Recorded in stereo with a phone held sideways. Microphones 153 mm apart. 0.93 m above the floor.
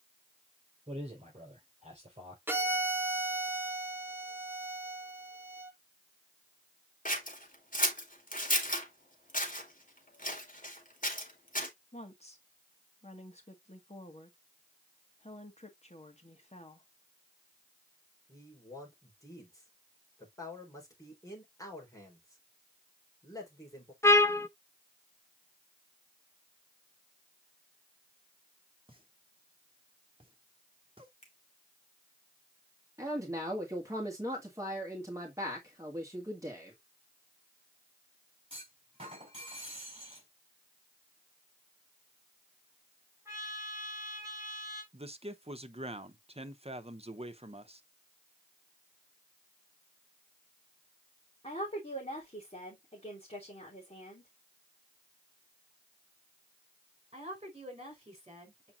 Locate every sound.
0.9 s a man speaking: 45° right (ahead or behind), 5 m
2.5 s a violin: 15° right (ahead or behind), 1.4 m
7.0 s scissors: 60° left (ahead or behind), 2 m
11.9 s a woman speaking: 45° left (ahead or behind), 1.6 m
18.3 s a man speaking: 20° left (ahead or behind), 3.5 m
24.0 s a trumpet: 20° left (ahead or behind), 0.5 m
28.9 s a pop: 35° right (ahead or behind), 2.0 m
31.2 s a finger snap: 45° left (ahead or behind), 2.5 m
33.0 s a man speaking: 20° right (ahead or behind), 1.7 m
38.5 s a clunk: 35° right (ahead or behind), 4.5 m
43.2 s a trumpet: 20° right (ahead or behind), 3.5 m
44.9 s a man speaking: 40° right (ahead or behind), 0.8 m
51.4 s a woman speaking: 40° left (ahead or behind), 3 m
57.1 s a woman speaking: 40° right (ahead or behind), 4.5 m